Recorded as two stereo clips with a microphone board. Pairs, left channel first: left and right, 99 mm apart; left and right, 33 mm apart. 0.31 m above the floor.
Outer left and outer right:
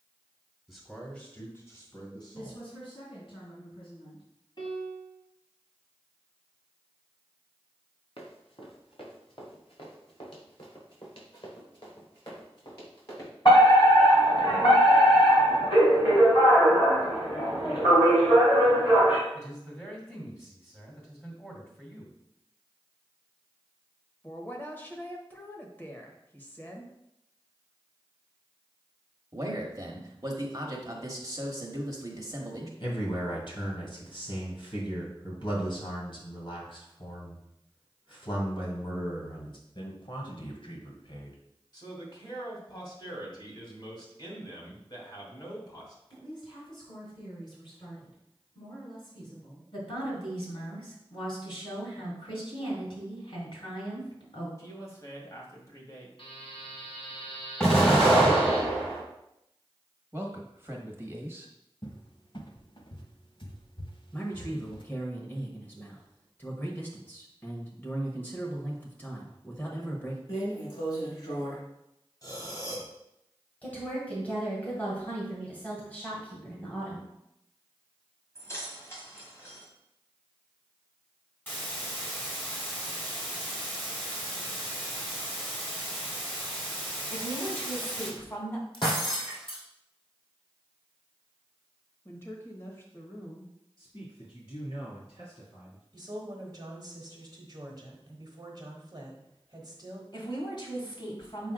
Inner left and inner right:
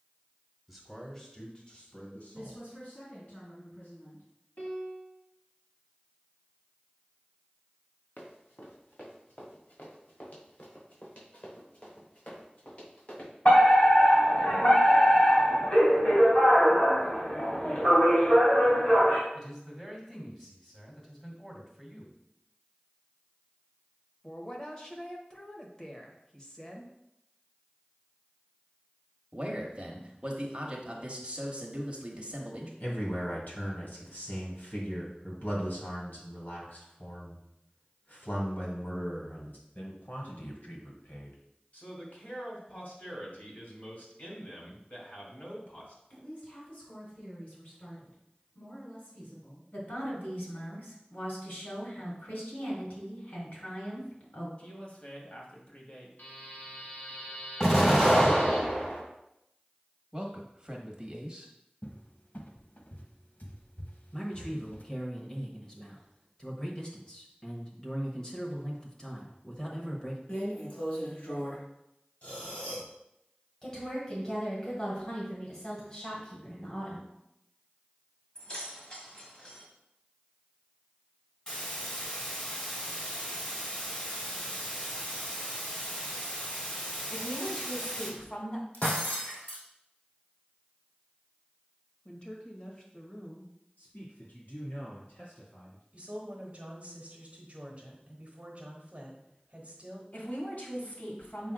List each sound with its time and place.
0.7 s a man speaking: centre (ahead or behind), 1.7 m; by 2.6 s 50° left (ahead or behind), 1.8 m
2.3 s a woman speaking: 55° left (ahead or behind), 3 m
4.6 s a piano: 45° left (ahead or behind), 2 m
8.2 s running footsteps: 65° left (ahead or behind), 3 m; by 13.3 s 40° left (ahead or behind), 5.5 m
13.4 s a fire alarm: 40° left (ahead or behind), 3.5 m
19.3 s a man speaking: 15° left (ahead or behind), 1.8 m
24.2 s a woman speaking: 20° left (ahead or behind), 1.0 m
29.3 s a man speaking: 35° right (ahead or behind), 1.1 m
32.8 s a man speaking: 55° left (ahead or behind), 2.5 m
39.8 s a man speaking: 55° left (ahead or behind), 1.7 m
41.7 s a man speaking: 40° left (ahead or behind), 2 m
46.1 s a woman speaking: 50° left (ahead or behind), 3.5 m
49.7 s a woman speaking: 55° left (ahead or behind), 3 m
54.6 s a woman speaking: 30° left (ahead or behind), 1.4 m
56.2 s a buzzer: 60° left (ahead or behind), 2 m
57.6 s an explosion: 10° left (ahead or behind), 2.0 m
60.1 s a woman speaking: 25° right (ahead or behind), 1.3 m
61.8 s a cupboard door: 55° left (ahead or behind), 0.9 m
64.1 s a man speaking: 20° left (ahead or behind), 0.9 m
70.3 s a drawer: 40° left (ahead or behind), 1.8 m
72.2 s breathing: 35° left (ahead or behind), 1.8 m
73.6 s a woman speaking: 15° left (ahead or behind), 1.9 m
78.3 s keys jangling: 30° left (ahead or behind), 1.5 m
81.5 s a hiss: 20° left (ahead or behind), 1.9 m
87.1 s a woman speaking: 25° left (ahead or behind), 2.0 m
88.7 s breaking glass: 55° left (ahead or behind), 3 m
92.0 s a woman speaking: 25° left (ahead or behind), 1.2 m
93.8 s a man speaking: 45° left (ahead or behind), 2 m
95.9 s a woman speaking: 40° right (ahead or behind), 1.3 m
100.1 s a woman speaking: 45° left (ahead or behind), 1.5 m